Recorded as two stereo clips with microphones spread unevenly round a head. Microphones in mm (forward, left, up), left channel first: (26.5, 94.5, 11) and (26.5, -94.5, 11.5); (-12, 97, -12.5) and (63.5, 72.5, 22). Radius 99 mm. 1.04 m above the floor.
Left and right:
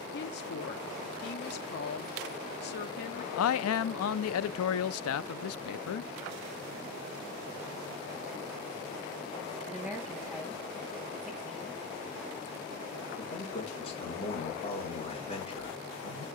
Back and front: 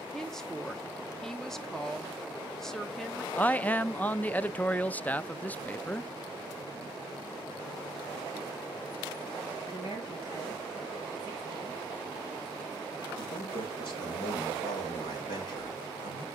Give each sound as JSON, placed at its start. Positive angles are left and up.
{"t": 0.1, "sound": "a woman speaking", "azimuth_deg": 100, "distance_m": 0.9}
{"t": 3.3, "sound": "a man speaking", "azimuth_deg": 95, "distance_m": 0.5}
{"t": 9.7, "sound": "a woman speaking", "azimuth_deg": -170, "distance_m": 5.0}
{"t": 13.2, "sound": "a man speaking", "azimuth_deg": 155, "distance_m": 5.0}